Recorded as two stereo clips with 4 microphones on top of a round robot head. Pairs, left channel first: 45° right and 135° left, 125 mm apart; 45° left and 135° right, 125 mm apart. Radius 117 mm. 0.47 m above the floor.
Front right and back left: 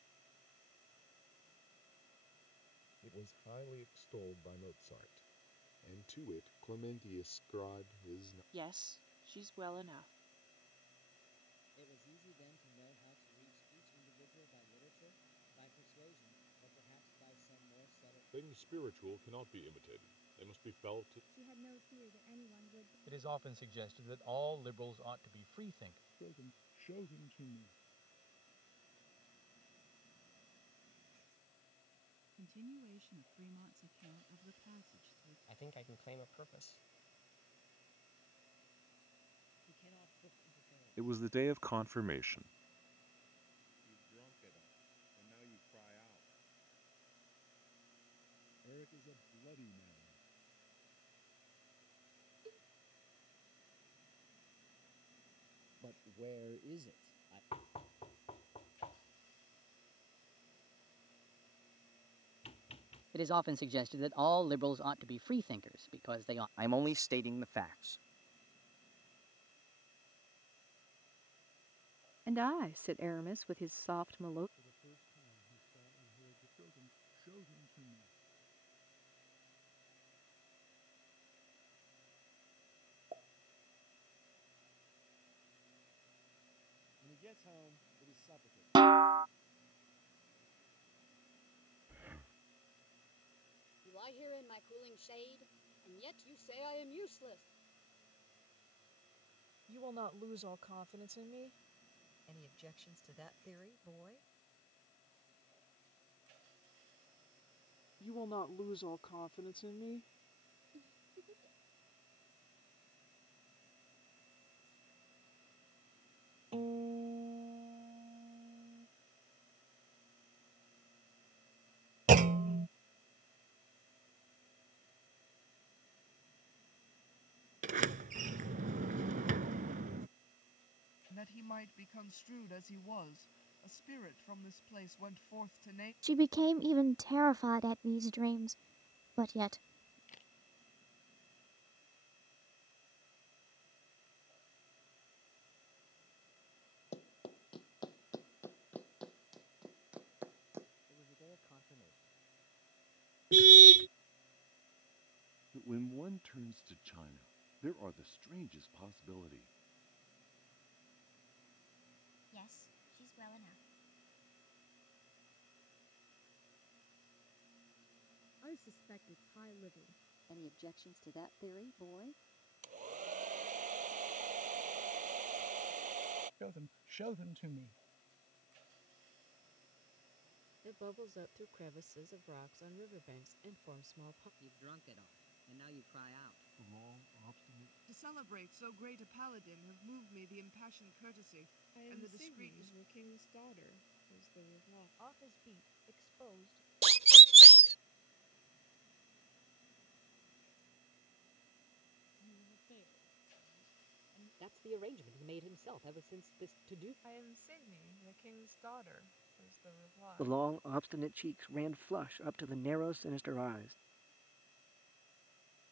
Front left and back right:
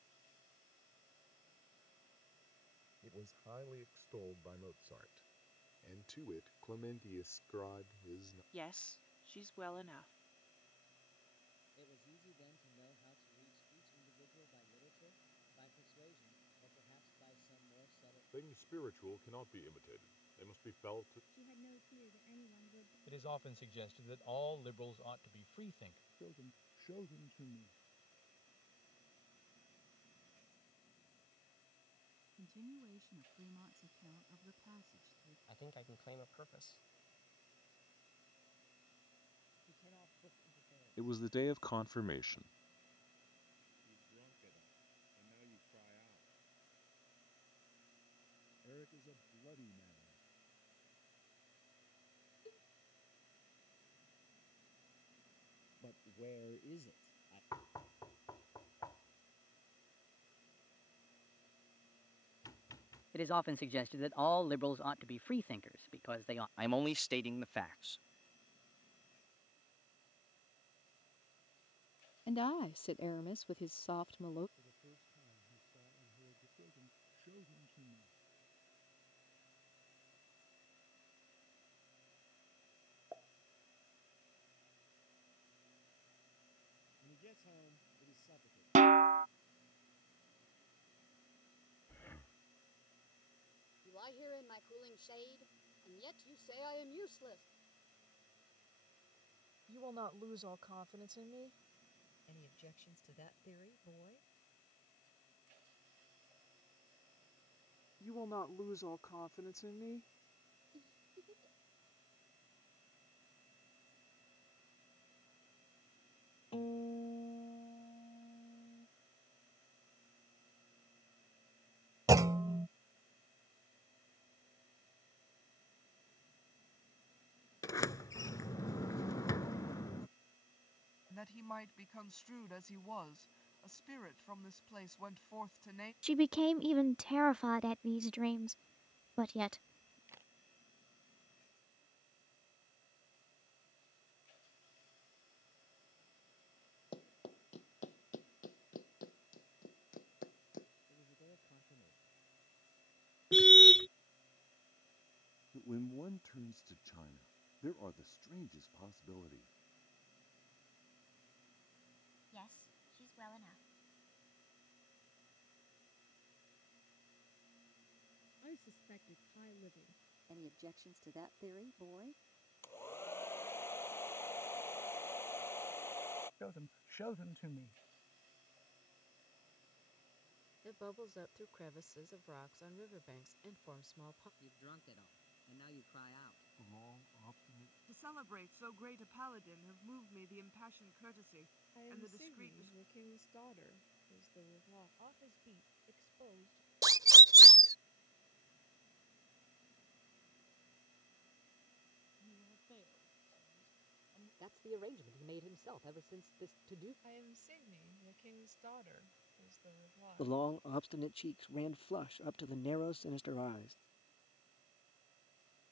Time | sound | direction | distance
3.0 | a man speaking | 75° right | ?
8.5 | a woman speaking | 120° left | ?
11.8 | a man speaking | 5° right | ?
18.3 | a man speaking | 115° left | ?
21.3 | a woman speaking | 70° left | ?
23.1 | a man speaking | 85° left | ?
26.2 | a man speaking | 15° right | ?
32.4 | a woman speaking | 160° left | ?
35.5 | a man speaking | 5° right | ?
39.7 | a woman speaking | 20° right | ?
41.0 | a man speaking | 80° left | ?
43.9 | a man speaking | 130° right | ?
48.6 | a man speaking | 20° right | ?
52.5 | a cowbell | 90° left | ?
55.8 | a man speaking | 85° left | ?
57.5 | knocking | 15° right | ?
63.1 | a man speaking | 115° left | ?
66.6 | a man speaking | 135° left | ?
72.3 | a woman speaking | 65° left | ?
74.6 | a man speaking | 85° right | ?
76.6 | a man speaking | 165° right | ?
83.1 | a pop | 150° left | ?
87.0 | a man speaking | 55° left | ?
88.8 | a snare drum | 165° right | ?
91.9 | breathing | 85° left | ?
93.8 | a woman speaking | 5° right | ?
99.7 | a woman speaking | 170° left | ?
102.3 | a woman speaking | 50° left | ?
108.0 | a woman speaking | 15° right | ?
110.7 | a giggle | 175° left | ?
116.5 | a guitar | 95° left | ?
122.1 | a clunk | 160° left | ?
127.6 | a sliding door | 110° left | ?
131.1 | a woman speaking | 40° right | ?
136.0 | a woman speaking | 150° left | ?
140.1 | a camera shutter | 65° right | ?
146.9 | running footsteps | 5° right | ?
150.9 | a man speaking | 40° left | ?
153.3 | a car horn | 130° left | ?
155.5 | a man speaking | 65° left | ?
162.3 | a woman speaking | 35° right | ?
168.4 | a woman speaking | 25° left | ?
170.3 | a woman speaking | 85° right | ?
172.6 | a hair dryer | 115° left | ?
176.4 | a man speaking | 115° left | ?
180.6 | a woman speaking | 140° left | ?
184.4 | a man speaking | 95° left | ?
186.6 | a man speaking | 110° left | ?
187.9 | a woman speaking | 150° left | ?
191.8 | a woman speaking | 25° right | ?
195.0 | a woman speaking | 135° right | ?
196.8 | a siren | 165° left | ?
202.2 | a woman speaking | 30° right | ?
204.4 | a man speaking | 170° left | ?
207.0 | a woman speaking | 150° right | ?
210.2 | a man speaking | 65° left | ?